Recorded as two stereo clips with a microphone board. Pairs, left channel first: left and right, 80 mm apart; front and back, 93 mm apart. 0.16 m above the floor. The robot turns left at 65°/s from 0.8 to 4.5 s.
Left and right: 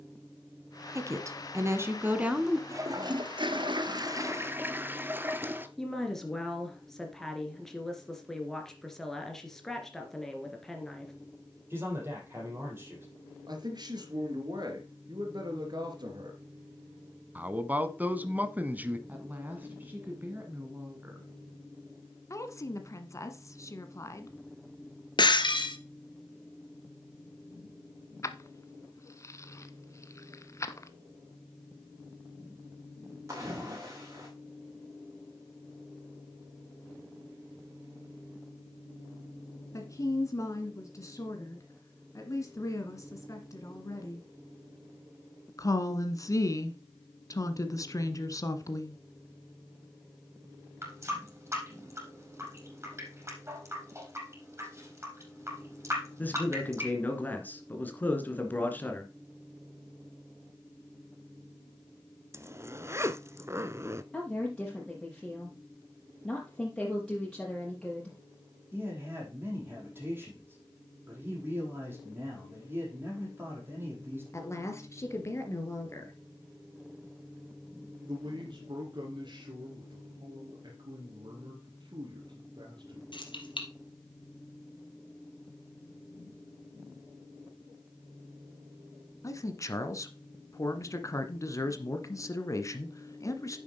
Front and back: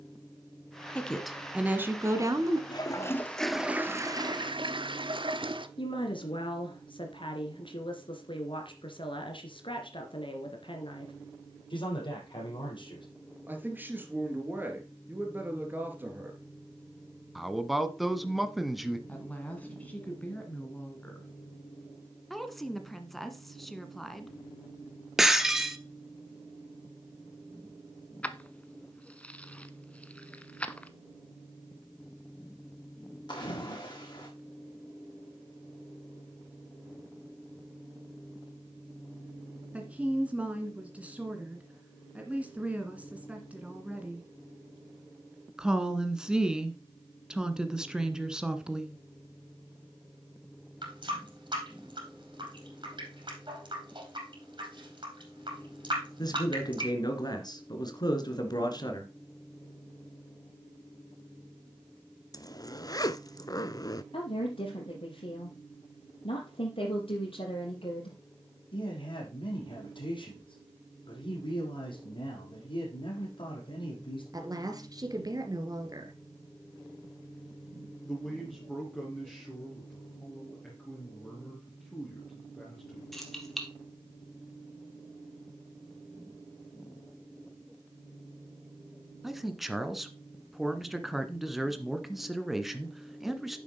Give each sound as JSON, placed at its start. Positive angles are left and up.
{"t": 0.9, "sound": "a woman speaking", "azimuth_deg": -70, "distance_m": 1.5}
{"t": 2.7, "sound": "a toilet flushing", "azimuth_deg": -35, "distance_m": 0.8}
{"t": 5.8, "sound": "a woman speaking", "azimuth_deg": 5, "distance_m": 2.5}
{"t": 11.7, "sound": "a man speaking", "azimuth_deg": -30, "distance_m": 5.5}
{"t": 13.5, "sound": "a man speaking", "azimuth_deg": -110, "distance_m": 3.0}
{"t": 17.4, "sound": "a man speaking", "azimuth_deg": -95, "distance_m": 1.0}
{"t": 19.1, "sound": "a woman speaking", "azimuth_deg": -55, "distance_m": 1.8}
{"t": 22.3, "sound": "a woman speaking", "azimuth_deg": 90, "distance_m": 1.3}
{"t": 25.2, "sound": "breaking glass", "azimuth_deg": 95, "distance_m": 1.0}
{"t": 28.2, "sound": "keys jangling", "azimuth_deg": 70, "distance_m": 0.9}
{"t": 33.3, "sound": "a splash", "azimuth_deg": -40, "distance_m": 5.0}
{"t": 39.7, "sound": "a woman speaking", "azimuth_deg": 110, "distance_m": 1.8}
{"t": 45.6, "sound": "a woman speaking", "azimuth_deg": 105, "distance_m": 1.4}
{"t": 50.8, "sound": "a running tap", "azimuth_deg": -145, "distance_m": 4.0}
{"t": 56.2, "sound": "a man speaking", "azimuth_deg": 30, "distance_m": 2.0}
{"t": 62.3, "sound": "a zipper", "azimuth_deg": -40, "distance_m": 0.6}
{"t": 64.1, "sound": "a woman speaking", "azimuth_deg": 10, "distance_m": 5.5}
{"t": 68.7, "sound": "a man speaking", "azimuth_deg": -30, "distance_m": 5.0}
{"t": 74.3, "sound": "a woman speaking", "azimuth_deg": 140, "distance_m": 2.5}
{"t": 78.0, "sound": "a man speaking", "azimuth_deg": -75, "distance_m": 3.0}
{"t": 83.1, "sound": "keys jangling", "azimuth_deg": 90, "distance_m": 3.0}
{"t": 89.2, "sound": "a man speaking", "azimuth_deg": 95, "distance_m": 1.4}